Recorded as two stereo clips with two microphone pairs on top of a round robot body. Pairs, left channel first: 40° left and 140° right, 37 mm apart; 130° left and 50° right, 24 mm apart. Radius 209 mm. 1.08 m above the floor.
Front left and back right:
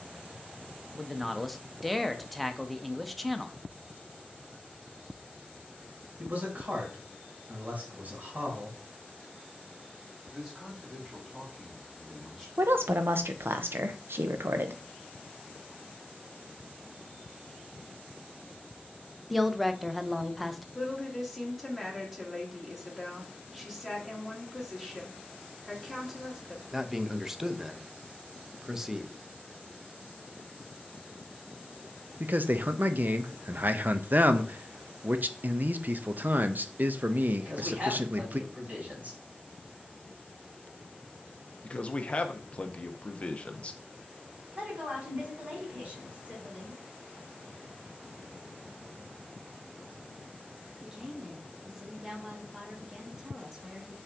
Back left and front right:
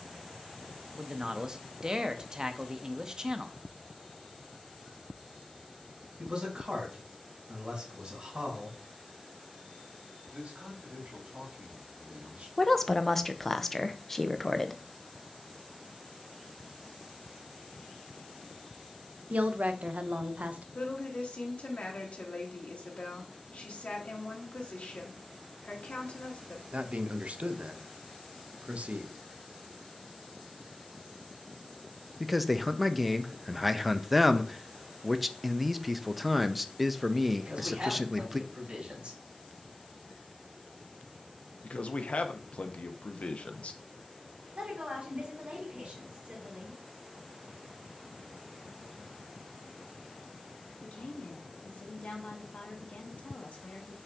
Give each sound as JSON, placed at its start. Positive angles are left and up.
{"t": 1.0, "sound": "a man speaking", "azimuth_deg": -40, "distance_m": 0.7}
{"t": 6.2, "sound": "a man speaking", "azimuth_deg": -100, "distance_m": 3.0}
{"t": 10.3, "sound": "a man speaking", "azimuth_deg": -60, "distance_m": 2.0}
{"t": 12.6, "sound": "a woman speaking", "azimuth_deg": -155, "distance_m": 0.5}
{"t": 19.3, "sound": "a woman speaking", "azimuth_deg": -50, "distance_m": 0.6}
{"t": 20.8, "sound": "a woman speaking", "azimuth_deg": 130, "distance_m": 1.4}
{"t": 26.7, "sound": "a man speaking", "azimuth_deg": -60, "distance_m": 0.7}
{"t": 32.2, "sound": "a man speaking", "azimuth_deg": -140, "distance_m": 0.6}
{"t": 37.4, "sound": "a man speaking", "azimuth_deg": -100, "distance_m": 3.0}
{"t": 41.6, "sound": "a man speaking", "azimuth_deg": 95, "distance_m": 0.5}
{"t": 44.5, "sound": "a woman speaking", "azimuth_deg": -90, "distance_m": 3.0}
{"t": 50.8, "sound": "a woman speaking", "azimuth_deg": 140, "distance_m": 1.3}